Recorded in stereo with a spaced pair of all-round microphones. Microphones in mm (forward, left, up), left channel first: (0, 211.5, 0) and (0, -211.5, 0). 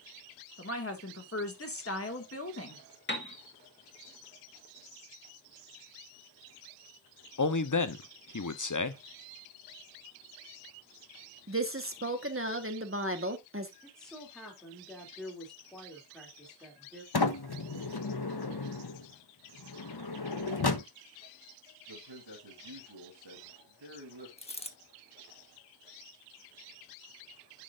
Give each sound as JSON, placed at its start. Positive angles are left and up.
{"t": 0.6, "sound": "a woman speaking", "side_deg": 30, "distance_m": 2.0}
{"t": 3.1, "sound": "a piano", "side_deg": 25, "distance_m": 1.8}
{"t": 7.4, "sound": "a man speaking", "side_deg": 45, "distance_m": 0.8}
{"t": 11.5, "sound": "a woman speaking", "side_deg": -30, "distance_m": 1.3}
{"t": 13.8, "sound": "a woman speaking", "side_deg": 0, "distance_m": 3.0}
{"t": 17.1, "sound": "a sliding door", "side_deg": 60, "distance_m": 1.0}
{"t": 21.9, "sound": "a man speaking", "side_deg": -75, "distance_m": 3.0}
{"t": 24.4, "sound": "a dropped coin", "side_deg": 15, "distance_m": 0.9}